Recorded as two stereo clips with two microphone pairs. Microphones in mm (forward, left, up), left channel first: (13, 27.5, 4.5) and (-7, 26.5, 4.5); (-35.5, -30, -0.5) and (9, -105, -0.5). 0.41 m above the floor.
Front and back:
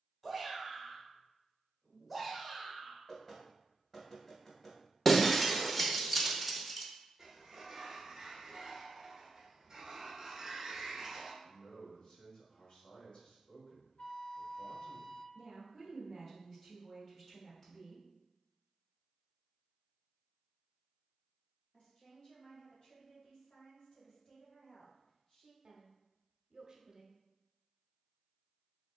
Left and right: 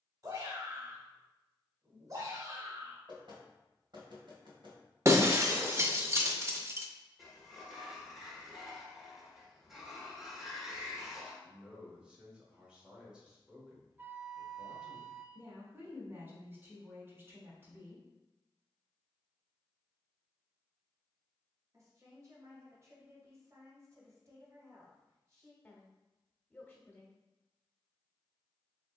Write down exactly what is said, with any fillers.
No, but since our science has spoken, the bottom. Now, who do you imagine these two Voyagers turned out to be? A stranger might have attributed these signs to the state of her health. She and Yorkshire pudding.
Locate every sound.
0.2 s a shout: 85° right, 1.4 m
3.1 s knocking: 65° right, 1.7 m
5.0 s breaking glass: 65° right, 0.6 m
7.2 s a sliding door: 140° right, 1.2 m
11.4 s a man speaking: 15° left, 1.6 m
14.0 s a flute: 5° right, 0.6 m
15.3 s a woman speaking: 30° right, 1.4 m
21.7 s a woman speaking: 20° right, 2 m
25.6 s a woman speaking: 170° left, 1.2 m